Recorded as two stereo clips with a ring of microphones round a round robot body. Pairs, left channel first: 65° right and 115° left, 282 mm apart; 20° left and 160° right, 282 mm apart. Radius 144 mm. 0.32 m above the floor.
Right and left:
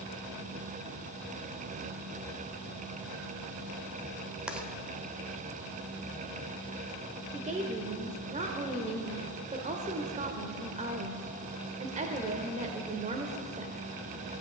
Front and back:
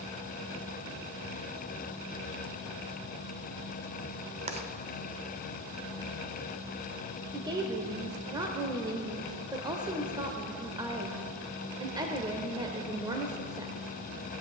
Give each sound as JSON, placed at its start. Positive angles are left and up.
{"t": 4.5, "sound": "writing", "azimuth_deg": -165, "distance_m": 0.9}
{"t": 7.3, "sound": "a woman speaking", "azimuth_deg": 145, "distance_m": 0.9}